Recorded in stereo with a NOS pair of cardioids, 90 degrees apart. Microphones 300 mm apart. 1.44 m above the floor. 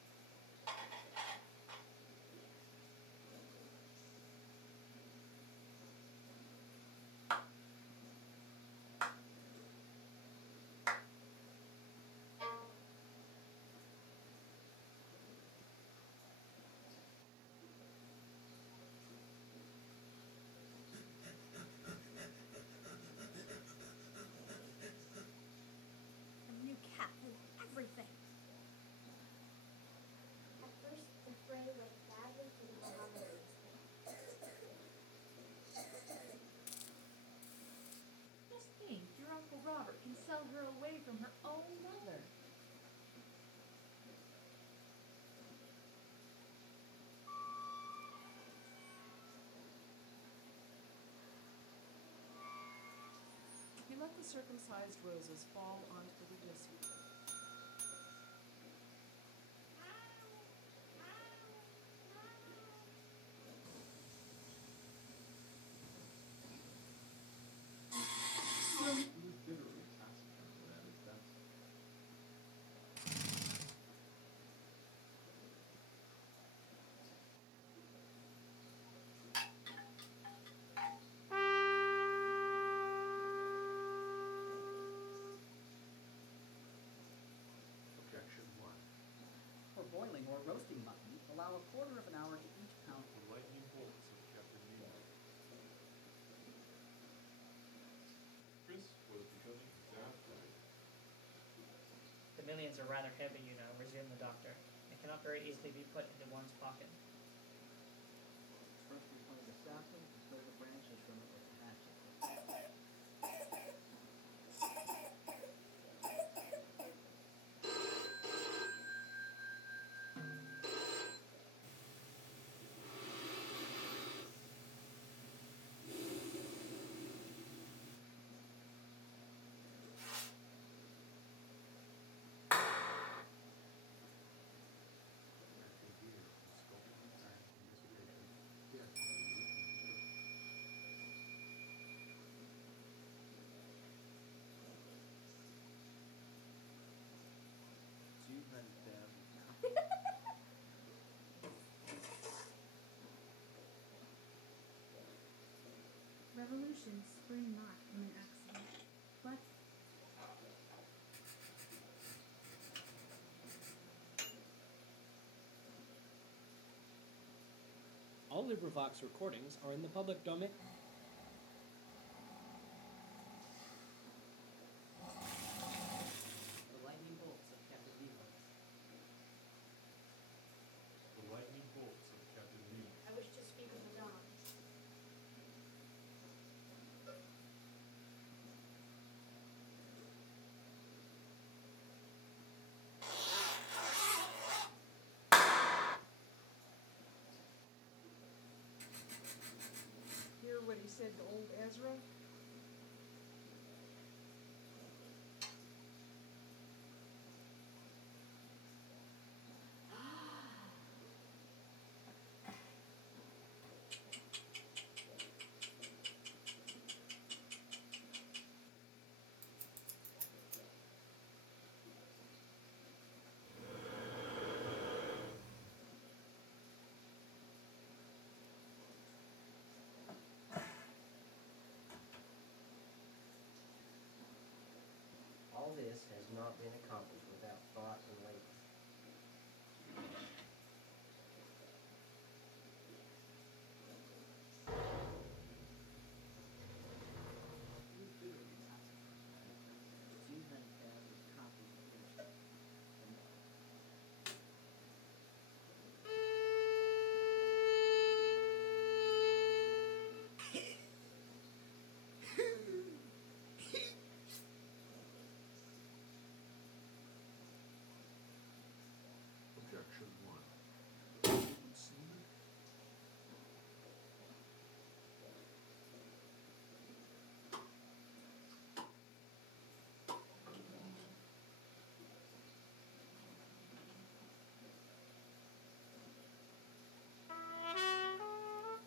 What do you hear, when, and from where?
0.7 s dishes clattering: 60° right, 1.9 m
7.3 s a clap: 65° right, 1.5 m
12.4 s a violin: 20° right, 1.4 m
20.9 s breathing: 20° right, 1.1 m
26.5 s a woman speaking: 65° left, 0.7 m
30.6 s a woman speaking: 45° right, 2.5 m
32.8 s a cough: 50° right, 2.5 m
36.7 s a hiss: 50° left, 0.5 m
38.5 s a woman speaking: 45° right, 0.8 m
47.3 s a squeak: 65° right, 2 m
53.9 s a woman speaking: 65° right, 0.8 m
56.8 s a buzzer: 65° right, 0.9 m
59.7 s a cat meowing: 55° right, 2 m
63.6 s singing: 15° right, 1.6 m
69.1 s a man speaking: 45° right, 1.6 m
73.0 s a drill: 25° right, 0.8 m
79.3 s a chime: 55° right, 2.5 m
81.3 s a trumpet: straight ahead, 1.0 m
88.0 s a man speaking: 45° right, 3.5 m
89.8 s a man speaking: 55° left, 0.9 m
93.1 s a man speaking: 70° right, 1.0 m
98.7 s a man speaking: 45° right, 3.5 m
102.4 s a man speaking: 30° right, 1.8 m
108.9 s a man speaking: 45° right, 1.3 m
112.2 s a cough: 15° right, 1.3 m
117.6 s a phone ringing: 60° right, 2 m
120.2 s a snare drum: 45° right, 1.2 m
121.6 s breathing: 35° right, 2.5 m
130.0 s tearing paper: 60° right, 2 m
132.5 s a clap: 5° left, 1.0 m
135.6 s a man speaking: 55° right, 2.5 m
138.9 s a bell: 50° right, 3 m
148.2 s a man speaking: 40° left, 0.8 m
149.6 s a giggle: 10° left, 0.6 m
151.3 s crushing: 20° left, 1.0 m
156.3 s a woman speaking: 40° right, 0.7 m
158.5 s a squeak: 65° right, 3 m
161.1 s writing: 40° right, 2 m
162.8 s a microwave: 30° right, 1.8 m
168.3 s a man speaking: 20° right, 0.5 m
170.6 s snoring: 5° left, 1.1 m
175.2 s boiling: 70° right, 1.2 m
176.7 s a man speaking: 65° right, 1.2 m
181.2 s a man speaking: 55° right, 2.0 m
183.0 s a woman speaking: 55° right, 3 m
184.4 s a camera shutter: 45° right, 3.5 m
187.1 s a cowbell: 60° right, 1.8 m
193.0 s a zipper: 35° right, 2 m
195.3 s a clap: straight ahead, 0.7 m
198.8 s writing: 25° right, 1.1 m
200.4 s a woman speaking: 50° left, 0.8 m
205.4 s sawing: 60° right, 2.5 m
209.9 s a gasp: 55° right, 1.3 m
212.1 s a cupboard door: 5° left, 0.7 m
213.9 s ticking: 50° right, 3 m
219.4 s scissors: 65° right, 1.1 m
223.4 s breathing: 35° right, 2.5 m
230.1 s a cupboard door: 10° left, 0.5 m
235.5 s a man speaking: 55° right, 1.9 m
239.7 s a drawer: 50° right, 2.5 m
244.7 s a sliding door: 55° right, 2.5 m
247.9 s a man speaking: 40° right, 1.7 m
250.2 s a man speaking: 45° right, 1.4 m
252.2 s a cowbell: 10° right, 0.5 m
254.3 s a snare drum: 50° left, 1.1 m
256.1 s a violin: 70° left, 0.6 m
260.4 s a gasp: 50° right, 0.6 m
264.3 s cutlery clinking: 30° right, 1.9 m
269.6 s a man speaking: 60° right, 1.6 m
271.2 s a door slam: 15° right, 1.2 m
277.5 s a pop: 45° right, 2.5 m
280.3 s a drawer: 70° right, 1.6 m
287.3 s a trumpet: 20° left, 1.0 m